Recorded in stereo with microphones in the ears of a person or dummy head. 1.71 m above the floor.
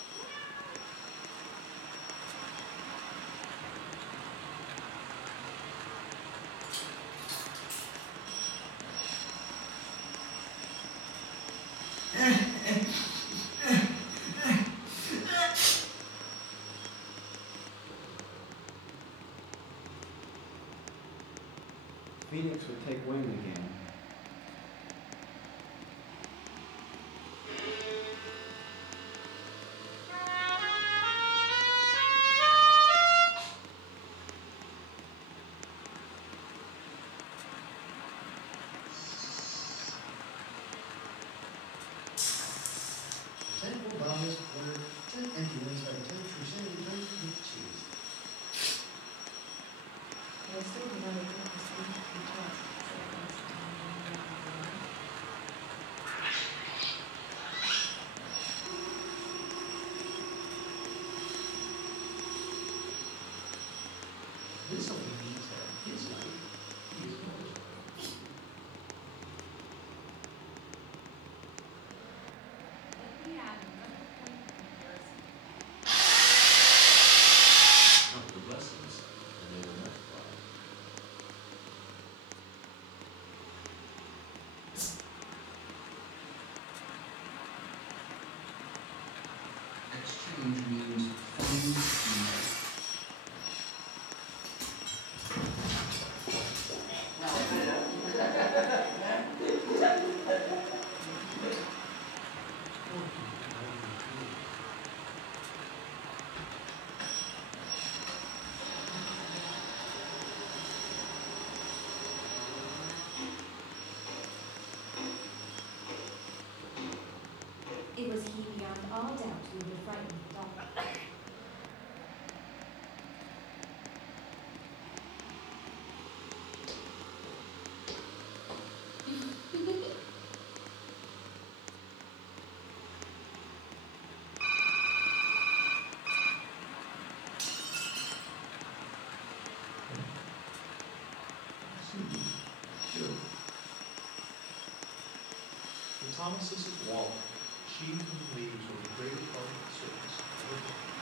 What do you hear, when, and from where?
0.1 s a cat meowing: 10° left (ahead or behind), 1.4 m
6.6 s a dropped coin: 20° left (ahead or behind), 1.0 m
12.1 s crying: 25° left (ahead or behind), 2 m
15.5 s tearing paper: 20° right (ahead or behind), 0.9 m
22.2 s a man speaking: 35° left (ahead or behind), 0.5 m
27.4 s a violin: 20° left (ahead or behind), 1.0 m
30.1 s a trumpet: 25° right (ahead or behind), 1.6 m
33.4 s a snare drum: centre (ahead or behind), 2 m
38.9 s a rattle: 25° left (ahead or behind), 2 m
42.2 s frying: 85° left, 0.9 m
43.5 s a man speaking: 35° right (ahead or behind), 2.5 m
48.5 s tearing paper: 40° left (ahead or behind), 0.7 m
50.5 s a woman speaking: 25° right (ahead or behind), 1.2 m
56.0 s a bird: 10° left (ahead or behind), 1.1 m
58.6 s a ringtone: 45° right (ahead or behind), 2.5 m
64.6 s a man speaking: 40° right (ahead or behind), 2.5 m
67.7 s a sneeze: 45° right (ahead or behind), 1.8 m
73.0 s a woman speaking: 5° right (ahead or behind), 1.2 m
75.8 s a drill: 25° right (ahead or behind), 0.6 m
78.1 s a man speaking: 30° left (ahead or behind), 1.6 m
84.8 s a whoosh: 25° left (ahead or behind), 0.8 m
89.9 s a man speaking: 50° right (ahead or behind), 2 m
91.4 s breaking glass: 20° left (ahead or behind), 0.8 m
96.7 s laughter: 20° left (ahead or behind), 0.6 m
102.9 s a man speaking: 10° right (ahead or behind), 1.1 m
106.3 s a squeak: 45° left (ahead or behind), 2.5 m
113.2 s ticking: 35° left (ahead or behind), 0.5 m
118.0 s a woman speaking: 15° right (ahead or behind), 1.4 m
120.6 s a sneeze: 5° left (ahead or behind), 0.7 m
126.7 s footsteps: centre (ahead or behind), 2.0 m; by 128.7 s 35° left (ahead or behind), 2.5 m
129.1 s a giggle: 10° left (ahead or behind), 1.6 m
134.4 s typing on a keyboard: 10° right (ahead or behind), 0.5 m
137.4 s dishes clattering: 25° right (ahead or behind), 1.1 m
139.9 s a man speaking: 10° right (ahead or behind), 1.9 m
146.0 s a man speaking: 5° right (ahead or behind), 1.6 m